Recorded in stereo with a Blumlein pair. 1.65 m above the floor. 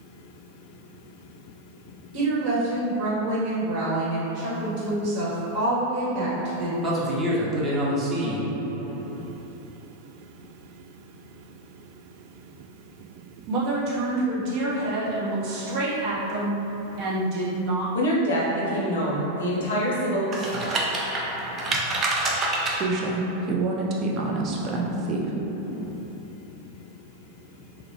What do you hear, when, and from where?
2.1 s a woman speaking: 45° right, 1.4 m
6.8 s a man speaking: 15° right, 1.0 m
13.5 s a woman speaking: 45° right, 1.0 m
17.9 s a woman speaking: 60° left, 0.8 m
20.3 s typing on a keyboard: 25° right, 0.5 m
22.8 s a woman speaking: 30° right, 0.5 m